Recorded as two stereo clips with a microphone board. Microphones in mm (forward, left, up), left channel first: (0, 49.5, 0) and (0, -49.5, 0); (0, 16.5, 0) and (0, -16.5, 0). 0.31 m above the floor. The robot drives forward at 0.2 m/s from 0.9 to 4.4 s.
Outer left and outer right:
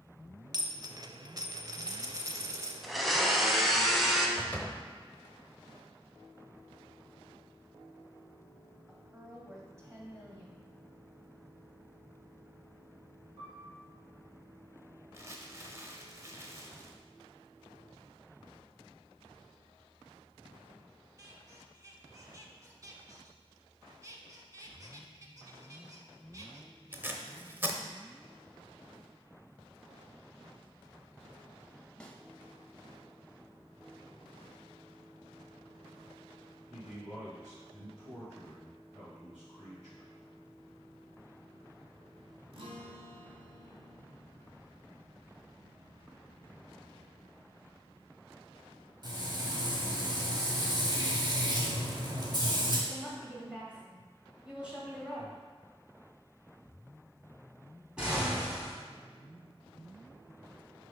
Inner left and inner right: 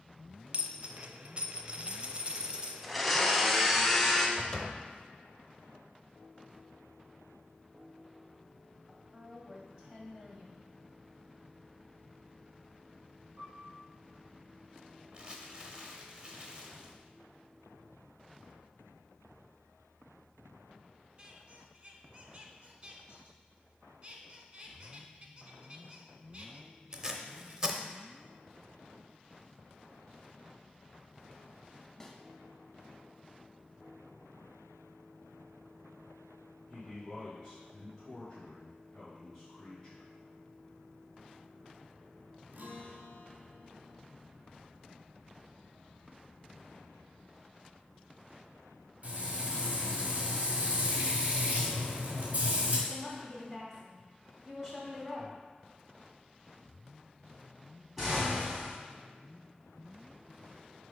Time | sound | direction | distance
0.5 | a dropped coin | 40° right (ahead or behind) | 0.5 m
2.8 | a blender | centre (ahead or behind) | 0.6 m
4.4 | a door slam | 15° left (ahead or behind) | 0.7 m
8.9 | a woman speaking | 30° right (ahead or behind) | 1.9 m
13.4 | a piano | 75° right (ahead or behind) | 2 m
15.1 | crumpling | 30° right (ahead or behind) | 0.8 m
21.2 | a squeak | 35° right (ahead or behind) | 0.7 m
26.9 | tape being pulled | 20° right (ahead or behind) | 0.5 m
32.0 | a snare drum | 10° left (ahead or behind) | 0.6 m
36.7 | a man speaking | centre (ahead or behind) | 1.8 m
42.5 | a guitar | 70° right (ahead or behind) | 0.8 m
49.0 | frying | 45° right (ahead or behind) | 1.4 m
52.9 | a woman speaking | 10° right (ahead or behind) | 1.8 m
58.0 | an explosion | 10° right (ahead or behind) | 1.8 m